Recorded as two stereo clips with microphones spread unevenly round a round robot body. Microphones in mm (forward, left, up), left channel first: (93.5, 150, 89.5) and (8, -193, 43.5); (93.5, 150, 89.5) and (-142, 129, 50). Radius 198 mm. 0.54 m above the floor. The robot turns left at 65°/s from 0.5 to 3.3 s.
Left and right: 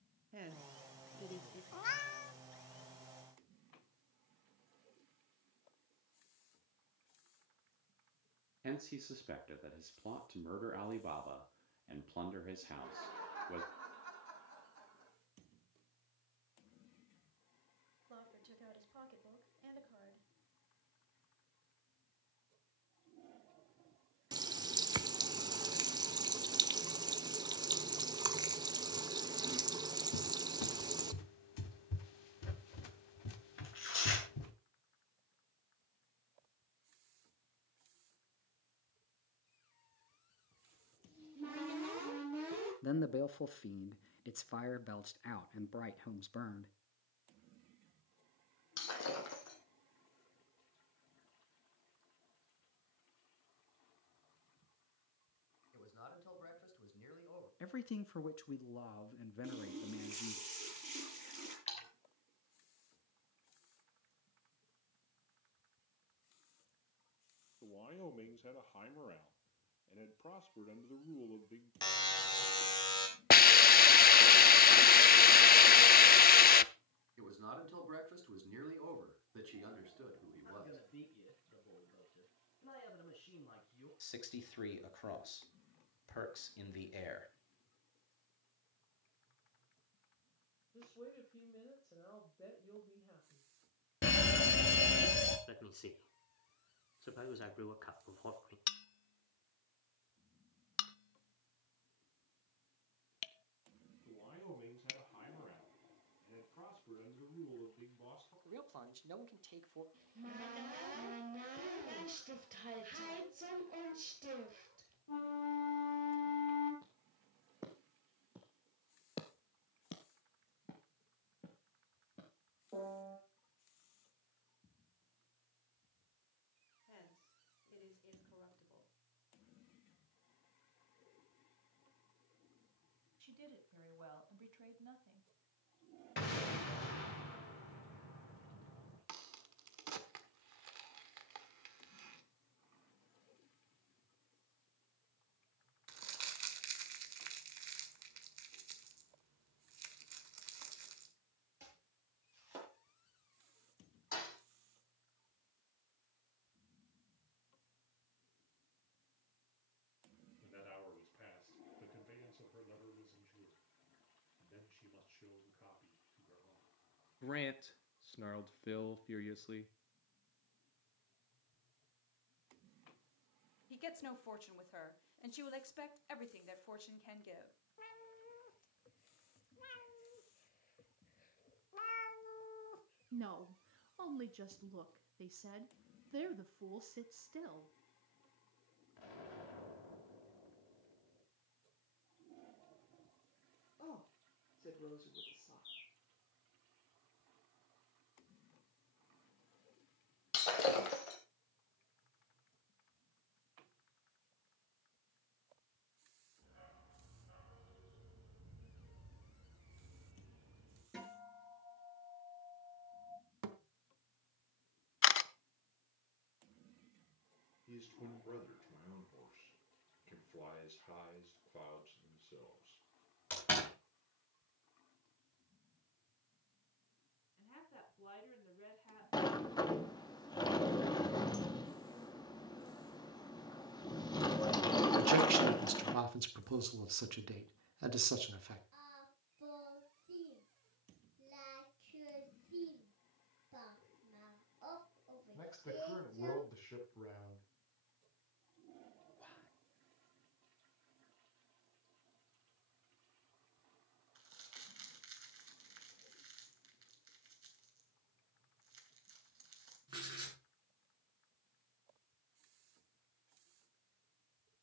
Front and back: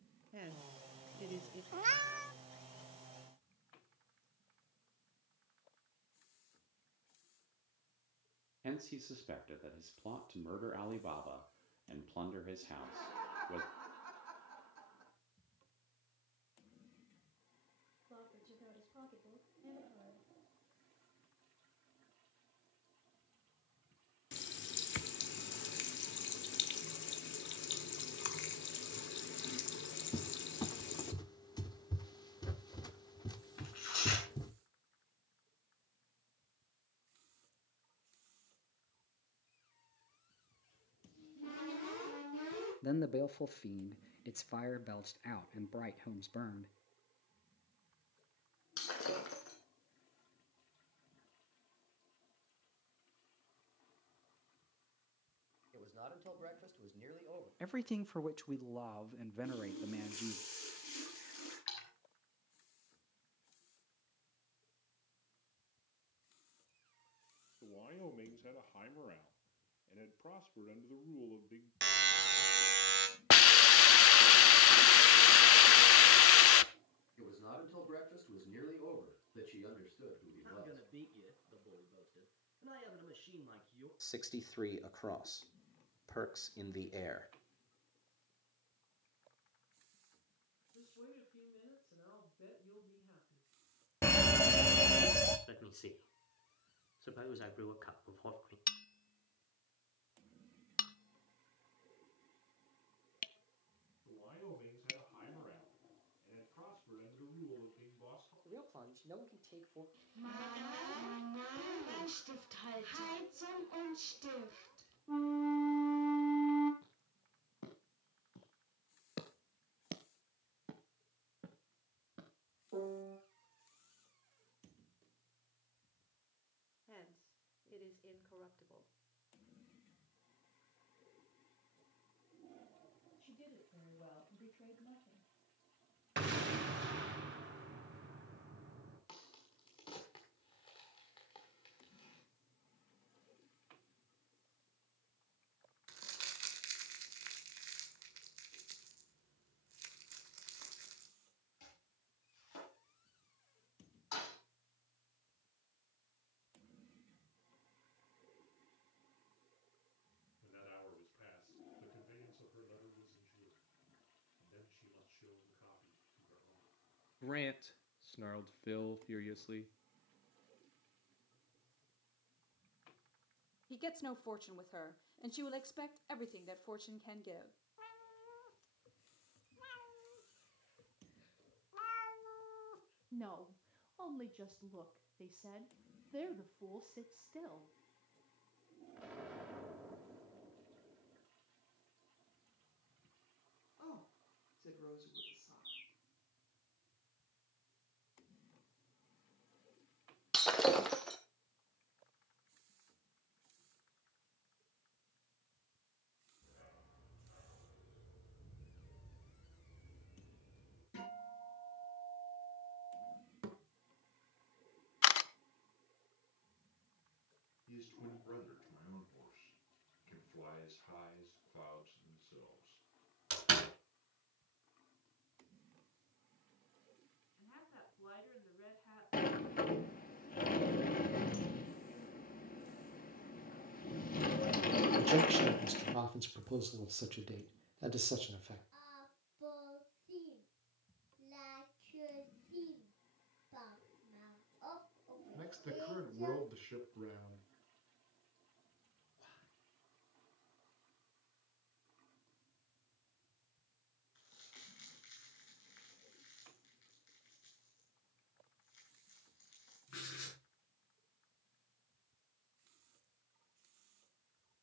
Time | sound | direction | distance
0.3 | a woman speaking | 155° right | 1.3 m
1.7 | a cat meowing | 130° left | 0.6 m
8.6 | a man speaking | 150° right | 1.4 m
12.6 | laughter | 165° right | 5.5 m
18.1 | a woman speaking | 95° right | 3 m
24.3 | a running tap | 35° right | 0.6 m
30.1 | a cupboard door | 85° left | 1.5 m
33.6 | tearing paper | 15° left | 3 m
40.5 | a cupboard door | 20° right | 7.5 m
42.8 | a man speaking | 35° left | 0.8 m
48.8 | breaking glass | 30° left | 2 m
55.7 | a man speaking | 125° left | 2.5 m
57.6 | a man speaking | 110° left | 0.8 m
59.4 | a running tap | 35° right | 9.5 m
61.7 | a splash | straight ahead | 3.5 m
67.6 | a man speaking | 15° left | 1.2 m
71.8 | a buzzer | 160° left | 2.0 m
73.3 | a hiss | 10° left | 0.5 m
77.2 | a man speaking | 50° right | 4.5 m
80.4 | a man speaking | 145° left | 5 m
84.0 | a man speaking | 85° left | 1.8 m
90.7 | a woman speaking | 5° right | 3 m
94.0 | a fire alarm | 95° left | 1.8 m
95.5 | a man speaking | 25° left | 2 m
98.7 | a bell | 70° left | 0.6 m
104.0 | a man speaking | straight ahead | 5.5 m
108.5 | a man speaking | 105° right | 1.6 m
109.9 | a cupboard door | 170° right | 2 m
115.1 | a flute | 100° left | 3.5 m
116.8 | footsteps | 20° right | 4 m
122.7 | a piano | 165° left | 5 m
126.9 | a woman speaking | 90° left | 2.5 m
133.2 | a woman speaking | 65° right | 3.5 m
136.2 | an explosion | 145° left | 4.5 m
139.1 | a crack | 70° right | 1.5 m
145.9 | crumpling | 150° right | 1.6 m
151.6 | chopping | 20° right | 8 m
154.1 | a thud | 10° left | 7.5 m
160.4 | a man speaking | 10° right | 8.5 m
167.2 | a man speaking | 25° left | 0.7 m
173.7 | a woman speaking | 85° left | 1.6 m
177.8 | a cat meowing | 10° left | 0.5 m
183.1 | a woman speaking | 105° right | 0.8 m
189.0 | an explosion | 105° left | 3.5 m
193.8 | a woman speaking | 5° left | 2.5 m
195.1 | a bird | 60° left | 3 m
200.3 | breaking glass | 90° left | 1.9 m
206.4 | a dog barking | 50° right | 5.5 m
210.9 | a guitar | 15° right | 6.5 m
213.4 | a thud | 135° right | 1.0 m
215.0 | a camera shutter | 20° left | 0.6 m
217.7 | a man speaking | 5° left | 9 m
223.3 | a door slam | 160° left | 3 m
227.4 | a woman speaking | straight ahead | 6 m
229.1 | a sliding door | 5° right | 1.0 m
234.9 | a man speaking | 125° right | 1.9 m
238.7 | singing | 155° right | 2.5 m
245.3 | a man speaking | 160° left | 5.5 m
249.2 | whispering | 15° right | 1.5 m
254.2 | crumpling | 50° right | 3 m
259.9 | writing | 25° right | 6.5 m